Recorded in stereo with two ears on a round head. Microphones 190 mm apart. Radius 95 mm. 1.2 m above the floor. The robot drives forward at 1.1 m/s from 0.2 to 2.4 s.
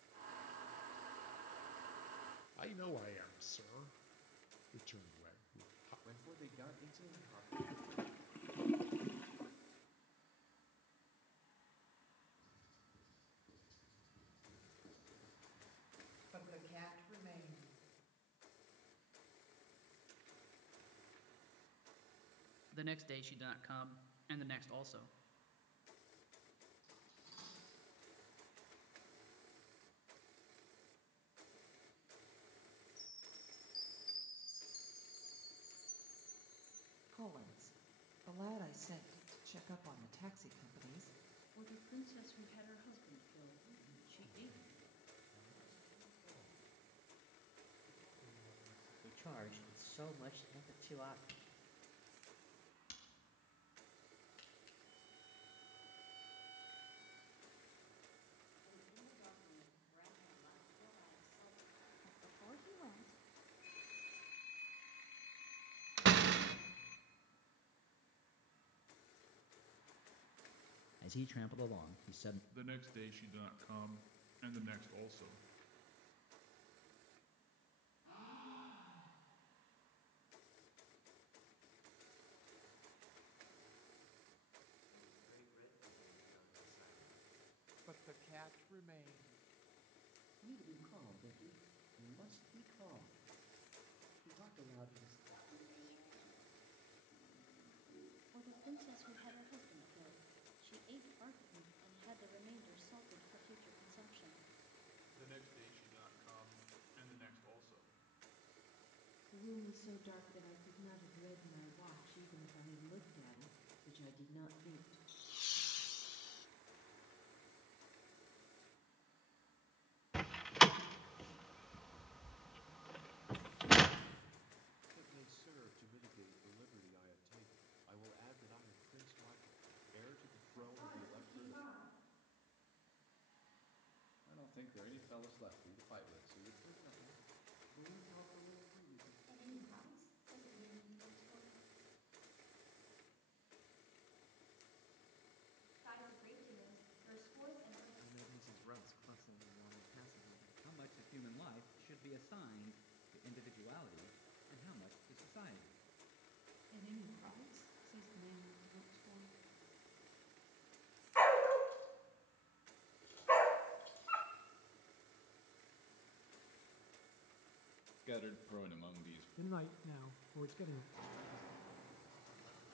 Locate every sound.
2.6 s a man speaking: 35° left (ahead or behind), 0.9 m
6.0 s a man speaking: 20° right (ahead or behind), 2.5 m
7.5 s a toilet flushing: 10° left (ahead or behind), 1.0 m
12.4 s writing: 25° left (ahead or behind), 6 m
16.3 s a woman speaking: 10° right (ahead or behind), 5.5 m
22.7 s a man speaking: 55° right (ahead or behind), 1.0 m
26.8 s cutlery clinking: 10° left (ahead or behind), 7 m
33.0 s a chime: 20° left (ahead or behind), 4 m
37.1 s a woman speaking: 15° right (ahead or behind), 1.6 m
41.5 s a woman speaking: 45° left (ahead or behind), 2 m
43.6 s a man speaking: 20° left (ahead or behind), 5.5 m
49.0 s a man speaking: 10° left (ahead or behind), 1.9 m
51.3 s a camera shutter: 45° left (ahead or behind), 3 m
54.8 s a violin: 15° left (ahead or behind), 8.5 m
58.6 s a woman speaking: 35° left (ahead or behind), 4 m
62.0 s a woman speaking: 15° left (ahead or behind), 1.6 m
63.6 s a phone ringing: 60° left (ahead or behind), 2.5 m
66.0 s a door slam: 55° right (ahead or behind), 1.0 m
71.0 s a man speaking: 55° left (ahead or behind), 0.5 m
72.5 s a man speaking: 45° right (ahead or behind), 1.1 m
78.0 s a gasp: 85° left, 9 m
84.9 s a man speaking: 85° left, 5 m
87.9 s a woman speaking: 10° right (ahead or behind), 1.2 m
90.4 s a man speaking: 5° right (ahead or behind), 2.5 m
95.3 s laughter: 60° left (ahead or behind), 7.5 m
98.3 s a woman speaking: 25° right (ahead or behind), 2 m
105.1 s a man speaking: 10° right (ahead or behind), 4 m
109.3 s a woman speaking: 30° left (ahead or behind), 1.8 m
115.1 s laughter: 80° left, 0.7 m
120.1 s a door slam: centre (ahead or behind), 0.8 m
124.9 s a man speaking: 25° right (ahead or behind), 1.9 m
130.6 s a woman speaking: 25° left (ahead or behind), 9 m
134.3 s a man speaking: 25° left (ahead or behind), 2 m
136.6 s a man speaking: 65° left (ahead or behind), 1.8 m
139.3 s a woman speaking: 15° right (ahead or behind), 5.5 m
145.8 s a woman speaking: 85° left, 6.5 m
148.0 s a man speaking: 70° left (ahead or behind), 1.5 m
150.6 s a man speaking: 45° left (ahead or behind), 0.9 m
156.7 s a woman speaking: 35° right (ahead or behind), 2.5 m
161.2 s a dog barking: 10° left (ahead or behind), 1.5 m
168.1 s a man speaking: 35° left (ahead or behind), 1.3 m
169.4 s a man speaking: 75° left (ahead or behind), 0.7 m
170.9 s a sliding door: 20° left (ahead or behind), 6.5 m